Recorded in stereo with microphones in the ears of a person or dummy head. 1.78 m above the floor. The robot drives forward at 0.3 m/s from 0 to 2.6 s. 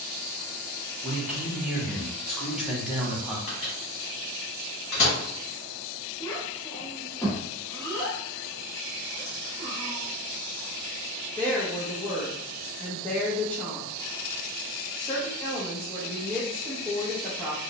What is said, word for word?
When he came near him, Scrooge bent down upon... There were the word, and there the charm. Certain elements were to be mixed and poured at the proper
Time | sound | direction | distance
1.0 | a man speaking | centre (ahead or behind) | 1.1 m
3.5 | a microwave | 40° left (ahead or behind) | 1.6 m
6.2 | a child speaking | 10° left (ahead or behind) | 1.2 m
11.4 | a woman speaking | 5° left (ahead or behind) | 0.7 m